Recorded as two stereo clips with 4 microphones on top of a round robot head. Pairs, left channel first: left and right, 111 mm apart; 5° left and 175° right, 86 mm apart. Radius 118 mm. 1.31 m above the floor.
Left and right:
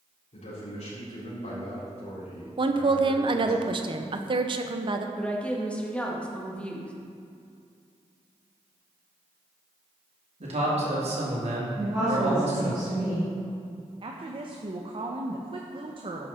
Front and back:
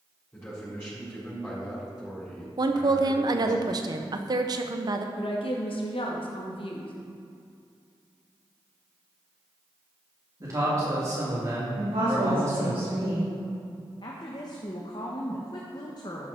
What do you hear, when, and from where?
0.3 s a man speaking: 75° left, 5.5 m
2.6 s a woman speaking: 135° right, 0.9 m
5.2 s a woman speaking: 10° left, 2 m
10.4 s a man speaking: 120° right, 3 m
11.8 s a woman speaking: 155° right, 3 m
14.0 s a woman speaking: 50° right, 1.0 m